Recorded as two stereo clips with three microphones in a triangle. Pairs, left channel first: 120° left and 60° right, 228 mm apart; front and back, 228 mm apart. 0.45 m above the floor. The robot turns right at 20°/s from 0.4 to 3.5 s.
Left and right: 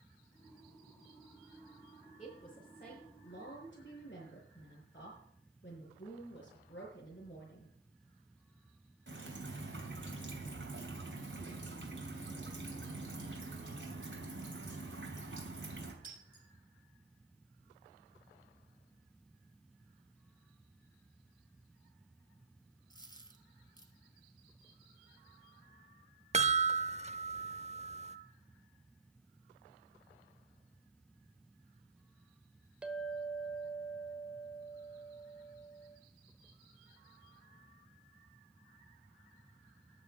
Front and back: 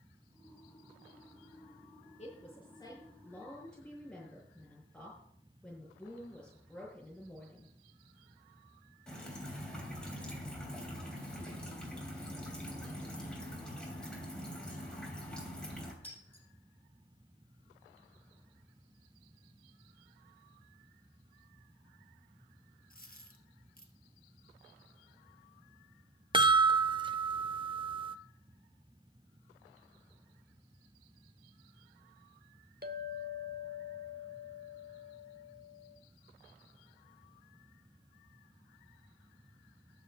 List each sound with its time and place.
2.2 s a woman speaking: 60° left, 6 m; by 7.7 s 90° left, 6 m
9.1 s dripping: 85° right, 3 m
16.0 s breaking glass: 85° right, 4.5 m
22.9 s a dropped coin: 45° left, 1.6 m
26.3 s a chime: 115° right, 0.7 m
32.8 s a clink: 145° right, 1.2 m